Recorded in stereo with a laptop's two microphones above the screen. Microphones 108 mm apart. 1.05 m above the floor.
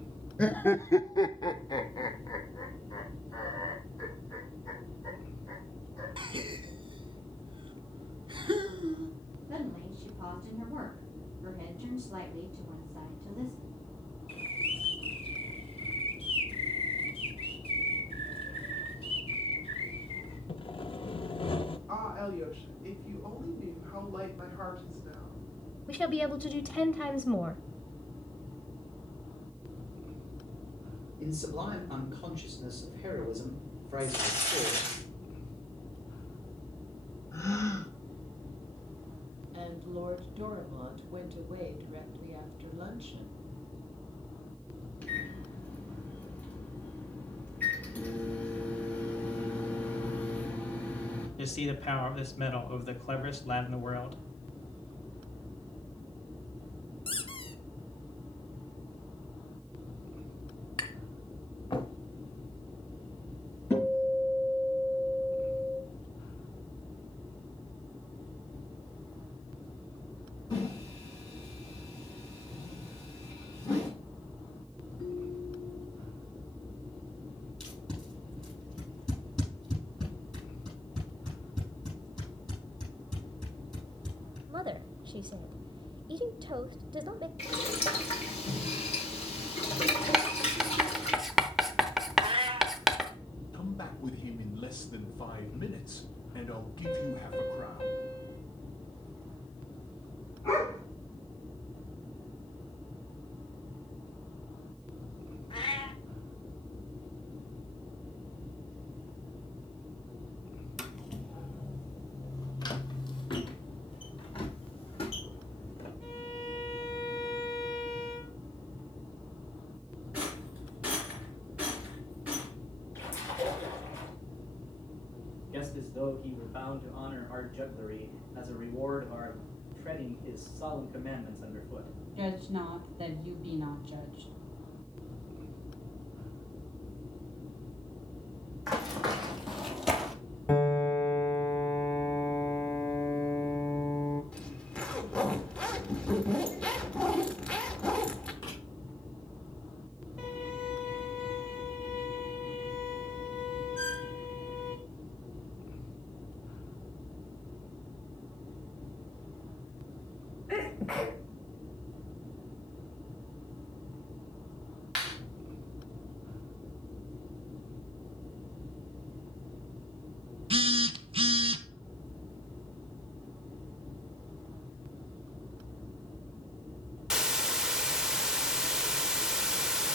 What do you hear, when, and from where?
0.4 s laughter: 10° left (ahead or behind), 0.6 m; by 6.1 s 30° left (ahead or behind), 3 m
6.2 s a gasp: 50° right (ahead or behind), 1.0 m
9.5 s a woman speaking: 20° right (ahead or behind), 2.5 m
14.3 s a bird: 60° left (ahead or behind), 1.5 m
20.5 s sawing: 55° left (ahead or behind), 0.6 m
21.9 s a woman speaking: 5° left (ahead or behind), 3 m
25.9 s a woman speaking: 10° left (ahead or behind), 0.6 m
31.2 s a man speaking: 30° right (ahead or behind), 2.5 m
34.0 s crumpling: 20° left (ahead or behind), 4 m
37.3 s a gasp: 25° left (ahead or behind), 0.7 m
39.5 s a woman speaking: 65° right (ahead or behind), 1.8 m
45.0 s a microwave: 15° left (ahead or behind), 1.0 m
51.4 s a man speaking: 80° left, 1.4 m
57.1 s a squeak: 55° left (ahead or behind), 0.7 m
60.8 s tapping: 50° left (ahead or behind), 1.6 m
63.7 s a guitar: 20° left (ahead or behind), 4 m
70.5 s a whoosh: 40° left (ahead or behind), 4.5 m
75.0 s a ringtone: 50° left (ahead or behind), 4 m
77.6 s tape being pulled: 5° left (ahead or behind), 6 m
84.5 s a woman speaking: 45° right (ahead or behind), 0.6 m
87.4 s boiling: 70° left (ahead or behind), 2.5 m
90.1 s writing: 5° right (ahead or behind), 0.8 m
92.2 s a cat meowing: 55° right (ahead or behind), 0.9 m
93.5 s a man speaking: 40° left (ahead or behind), 1.6 m
96.8 s a piano: 70° left (ahead or behind), 3.5 m
100.4 s a dog barking: 25° left (ahead or behind), 3.5 m
105.5 s a cat meowing: 50° left (ahead or behind), 1.5 m
110.8 s footsteps: centre (ahead or behind), 1.1 m; by 115.9 s 65° left (ahead or behind), 3 m
116.0 s a violin: 55° left (ahead or behind), 4.5 m
120.1 s a rattle: 10° right (ahead or behind), 3.5 m
123.0 s a splash: 20° left (ahead or behind), 3 m
125.5 s a man speaking: 20° left (ahead or behind), 4.5 m
132.2 s a woman speaking: 55° right (ahead or behind), 2 m
138.7 s running footsteps: centre (ahead or behind), 2.5 m
140.5 s a piano: 20° left (ahead or behind), 1.0 m
144.3 s a zipper: 10° left (ahead or behind), 0.9 m
148.4 s writing: 40° left (ahead or behind), 3 m
150.2 s a violin: 10° right (ahead or behind), 2.5 m
153.8 s a squeak: 50° left (ahead or behind), 0.9 m
160.5 s a sneeze: 5° left (ahead or behind), 0.7 m
164.9 s a clap: 5° right (ahead or behind), 2.5 m
170.5 s a phone buzzing: 60° right (ahead or behind), 0.6 m
177.1 s a hiss: 5° right (ahead or behind), 0.6 m